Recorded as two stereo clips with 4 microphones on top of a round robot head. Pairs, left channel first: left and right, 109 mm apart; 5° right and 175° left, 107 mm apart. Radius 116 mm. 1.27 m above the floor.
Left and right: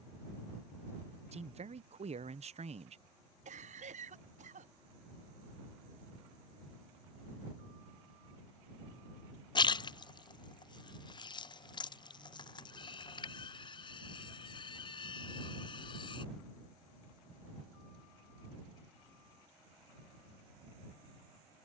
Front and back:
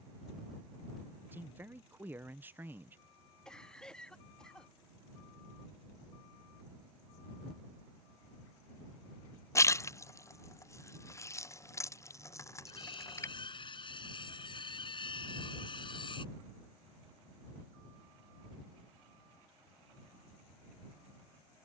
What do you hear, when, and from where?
1.3 s a man speaking: 115° right
3.5 s a cough: 90° right
9.6 s a splash: 55° left
12.7 s cutlery clinking: 35° left